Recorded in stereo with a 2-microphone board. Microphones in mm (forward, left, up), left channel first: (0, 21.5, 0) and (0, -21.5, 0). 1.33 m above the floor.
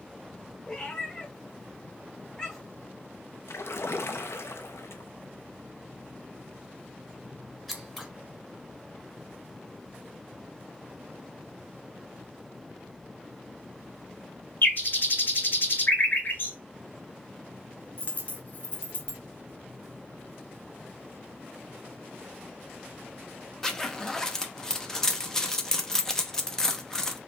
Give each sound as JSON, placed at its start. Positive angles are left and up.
{"t": 0.7, "sound": "a cat meowing", "side_deg": 20, "distance_m": 1.8}
{"t": 3.5, "sound": "a splash", "side_deg": 85, "distance_m": 0.6}
{"t": 7.7, "sound": "scissors", "side_deg": 5, "distance_m": 0.8}
{"t": 14.6, "sound": "a bird", "side_deg": 50, "distance_m": 1.3}
{"t": 18.0, "sound": "a dropped coin", "side_deg": 40, "distance_m": 0.9}
{"t": 23.6, "sound": "a zipper", "side_deg": 10, "distance_m": 0.6}